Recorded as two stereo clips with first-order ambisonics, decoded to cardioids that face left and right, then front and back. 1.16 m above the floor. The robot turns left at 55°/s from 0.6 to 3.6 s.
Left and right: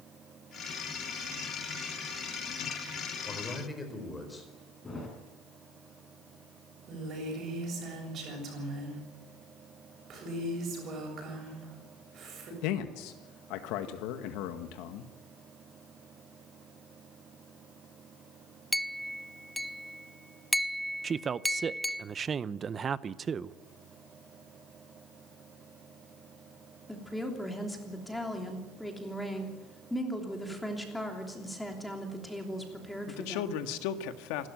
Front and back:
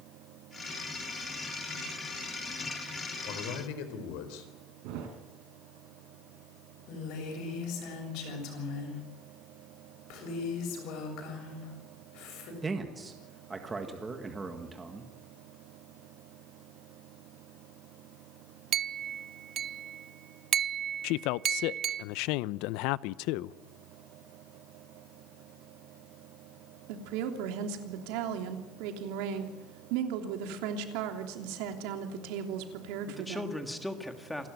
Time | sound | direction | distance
3.2 | a man speaking | 30° left | 4 m
4.8 | a thud | 165° left | 5 m
6.9 | a woman speaking | 35° right | 7 m
12.6 | a man speaking | 105° left | 1.7 m
18.7 | a clink | 175° left | 0.5 m
21.0 | a man speaking | 20° right | 0.6 m
26.9 | a woman speaking | 175° left | 3 m
33.1 | a man speaking | 85° left | 1.8 m